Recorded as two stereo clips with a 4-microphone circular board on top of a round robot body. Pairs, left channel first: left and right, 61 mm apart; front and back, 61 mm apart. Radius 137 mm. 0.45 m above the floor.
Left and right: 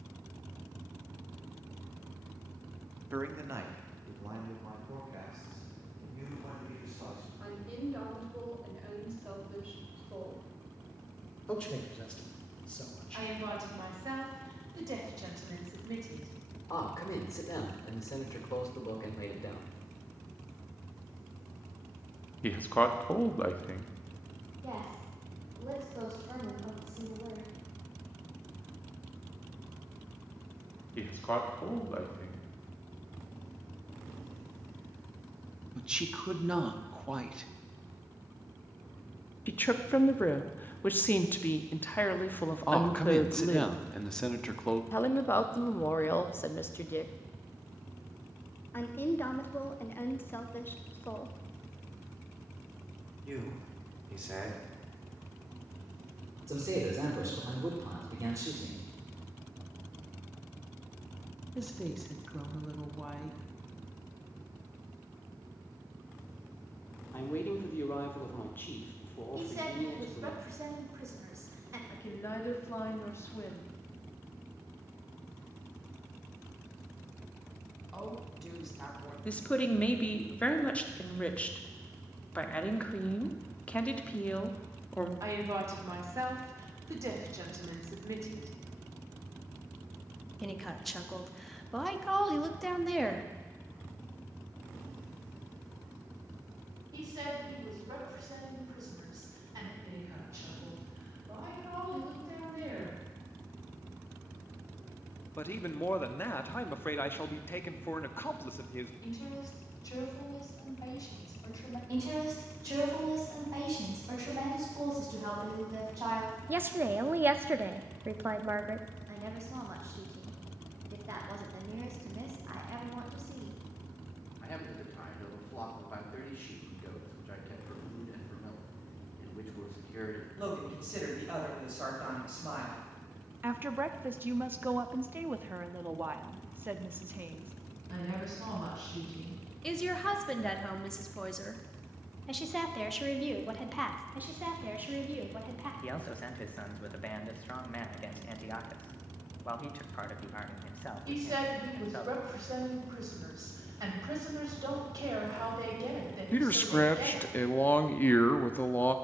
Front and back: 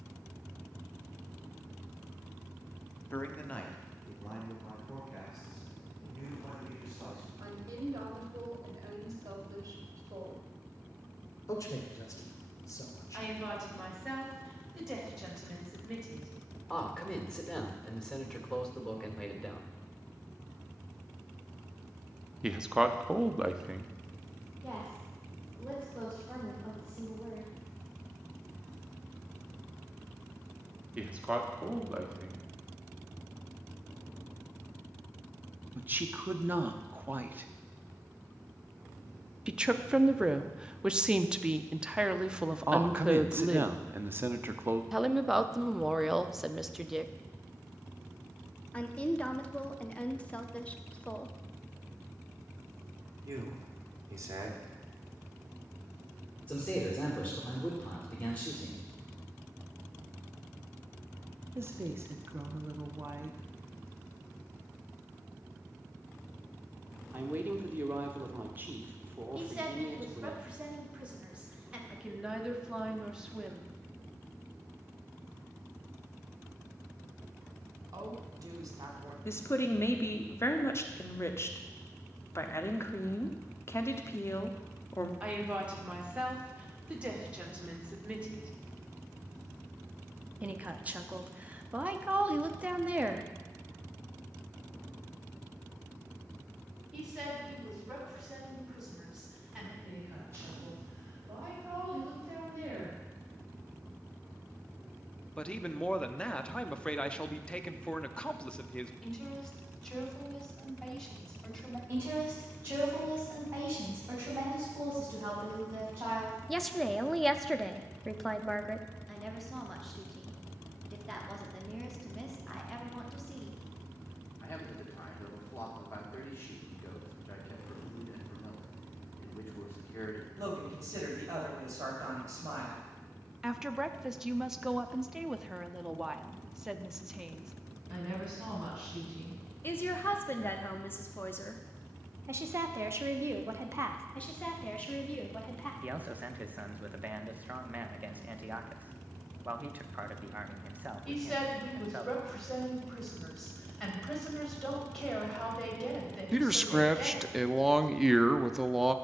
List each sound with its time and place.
3.1 s a man speaking: 40° right, 0.9 m; by 7.3 s 105° right, 3.5 m
7.4 s a woman speaking: 155° right, 2.5 m
11.5 s a man speaking: 20° left, 2.5 m
13.1 s a woman speaking: 100° right, 2.5 m
16.7 s a man speaking: 80° left, 2.5 m
22.4 s a man speaking: 115° left, 0.9 m
24.6 s a woman speaking: 105° right, 2.5 m
30.9 s a man speaking: 125° left, 1.6 m
35.8 s a woman speaking: 155° right, 0.9 m
39.5 s a woman speaking: 115° left, 0.7 m
42.7 s a man speaking: 165° left, 0.8 m
44.9 s a woman speaking: 100° left, 0.8 m
48.7 s a woman speaking: 60° left, 1.0 m
53.2 s a man speaking: 160° right, 2 m
56.5 s a man speaking: 75° right, 2.5 m
61.5 s a woman speaking: straight behind, 0.9 m
67.1 s a woman speaking: 135° left, 1.5 m
69.3 s a woman speaking: 115° right, 1.9 m
71.9 s a woman speaking: 105° left, 1.5 m
77.9 s a woman speaking: 175° right, 2 m
79.2 s a woman speaking: 25° left, 1.1 m
85.2 s a woman speaking: 115° right, 1.8 m
90.4 s a woman speaking: 175° left, 1.0 m
96.9 s a woman speaking: 100° right, 3.5 m
99.8 s a woman speaking: 135° right, 3.5 m
105.4 s a man speaking: 65° left, 0.8 m
109.0 s a woman speaking: 85° left, 2 m
111.9 s a woman speaking: 125° right, 4 m
116.5 s a woman speaking: 85° right, 0.8 m
119.1 s a woman speaking: 90° right, 1.2 m
124.4 s a man speaking: 40° left, 1.7 m
130.4 s a man speaking: 155° right, 3 m
133.4 s a woman speaking: 105° right, 0.8 m
137.9 s a woman speaking: 110° right, 5 m
139.6 s a woman speaking: 15° left, 1.2 m
142.3 s a woman speaking: straight behind, 1.0 m
144.1 s a woman speaking: 50° right, 1.5 m
145.8 s a man speaking: 140° left, 1.0 m
151.1 s a woman speaking: 85° right, 3 m
156.3 s a man speaking: 100° left, 0.7 m